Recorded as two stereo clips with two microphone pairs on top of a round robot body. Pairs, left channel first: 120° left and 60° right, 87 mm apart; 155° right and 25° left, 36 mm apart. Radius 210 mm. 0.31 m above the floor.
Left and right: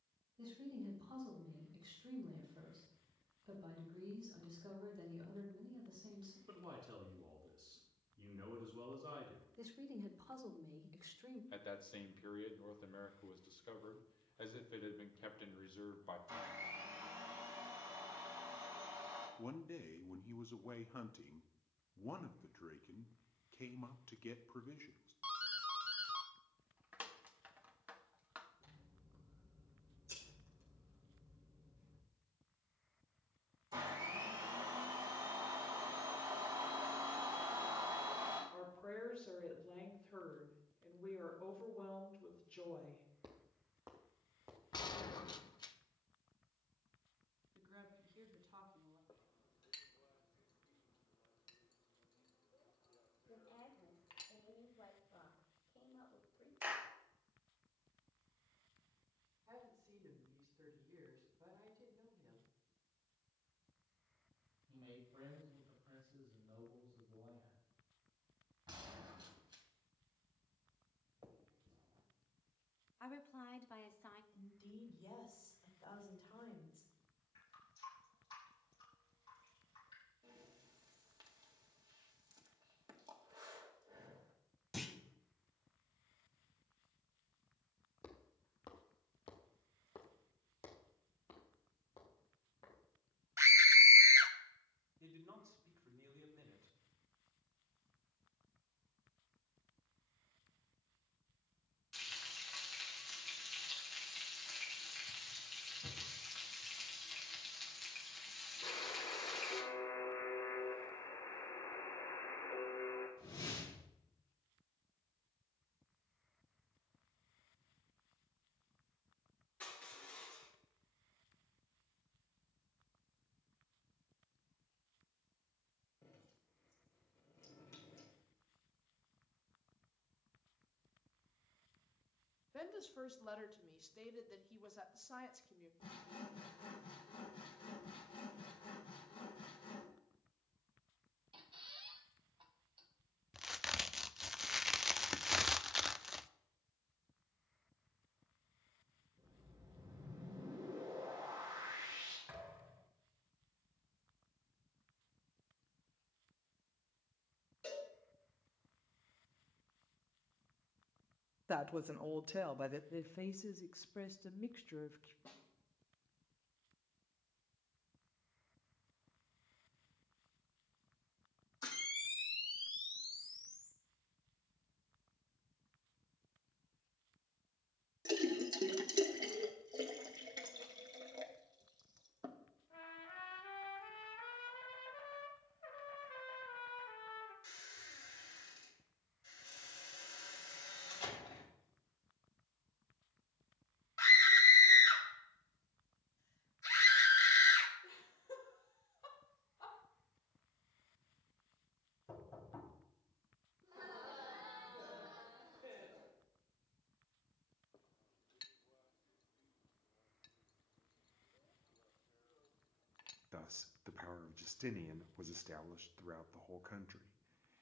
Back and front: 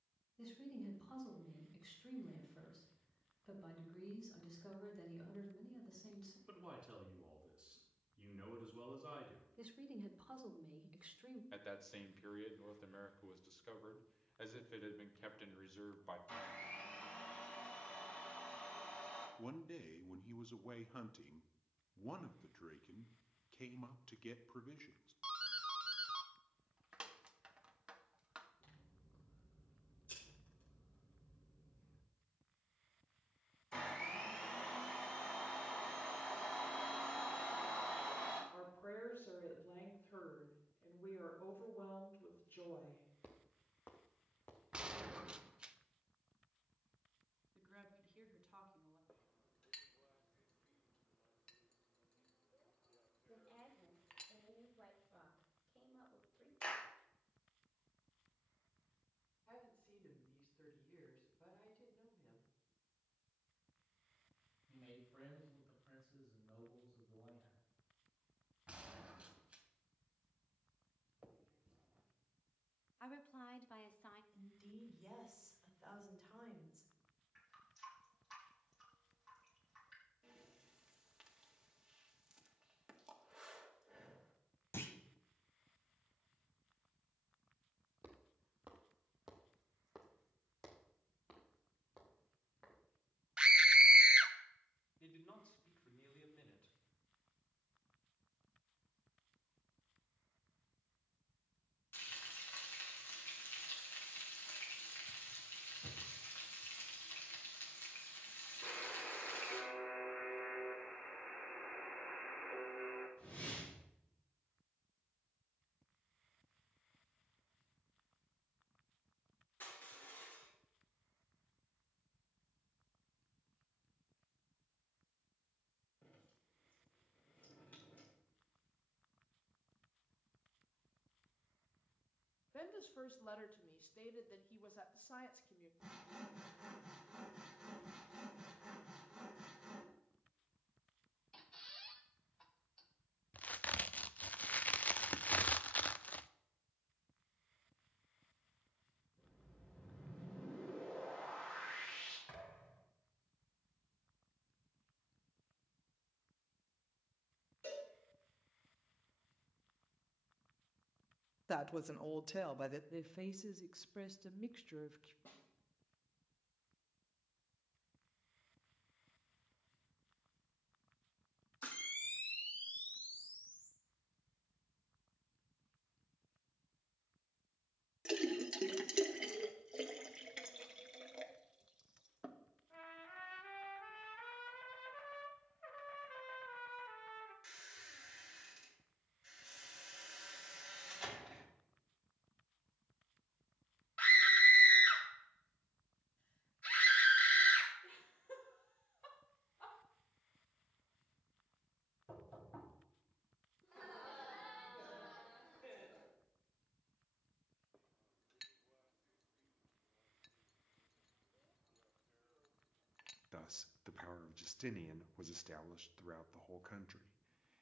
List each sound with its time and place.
0.4 s a woman speaking: 80° right, 5 m
6.5 s a man speaking: 35° right, 3 m
9.6 s a woman speaking: 25° right, 1.9 m
11.5 s a man speaking: 130° left, 1.9 m
16.3 s a blender: 105° right, 3.5 m
19.4 s a man speaking: 165° left, 1.1 m
25.2 s a doorbell: 20° right, 1.4 m
28.6 s scissors: 120° right, 4.5 m
33.7 s a blender: 90° right, 5.5 m
38.5 s a woman speaking: 165° right, 5.5 m
43.2 s footsteps: 105° right, 0.5 m; by 44.6 s 125° right, 2 m
44.7 s a gunshot: 90° left, 1.0 m
47.5 s a woman speaking: 45° right, 3.5 m
49.1 s a clink: 145° left, 1.4 m
53.3 s a woman speaking: 130° left, 8 m
56.6 s a clap: 120° right, 1.7 m
59.5 s a woman speaking: 105° right, 7 m
64.7 s a man speaking: 65° right, 7.5 m
68.7 s a gunshot: 35° right, 2.5 m
71.2 s a finger snap: 40° right, 2.5 m
73.0 s a woman speaking: straight behind, 1.3 m
74.3 s a woman speaking: 115° left, 6 m
77.3 s a running tap: 120° left, 4.5 m
80.2 s breathing: 50° right, 2.5 m
84.7 s a clunk: 150° right, 1.1 m
88.0 s footsteps: 60° left, 1.2 m; by 92.8 s 140° left, 3.5 m
93.4 s a scream: 35° right, 1.5 m
95.0 s a man speaking: 110° right, 4 m
101.9 s frying: 150° right, 3 m
108.6 s a buzzer: 145° left, 5 m
113.2 s a whoosh: 150° left, 6 m
119.6 s crushing: 170° right, 4.5 m
126.0 s dripping: 165° left, 6 m
132.5 s a woman speaking: 145° right, 1.2 m
135.8 s sawing: 100° left, 1.3 m
141.3 s a squeak: 85° right, 1.1 m
143.3 s a crack: 145° right, 0.6 m
149.2 s a whoosh: 90° right, 5 m
152.3 s a thud: 125° right, 7 m
157.6 s a cowbell: 165° right, 4.5 m
161.5 s a woman speaking: 85° right, 0.9 m
162.9 s a woman speaking: 95° left, 0.8 m
165.2 s a snare drum: 175° right, 4.5 m
171.6 s a camera shutter: 165° left, 1.9 m
178.1 s a splash: 45° right, 1.5 m
182.7 s a trumpet: 140° left, 1.7 m
187.4 s a squeak: 105° left, 3 m
194.0 s a scream: 165° left, 3.5 m
197.8 s laughter: 155° left, 8.5 m
202.1 s knocking: 175° left, 7 m
203.6 s laughter: 90° right, 5 m
207.7 s a clink: 110° left, 0.8 m
213.3 s a man speaking: 40° right, 1.0 m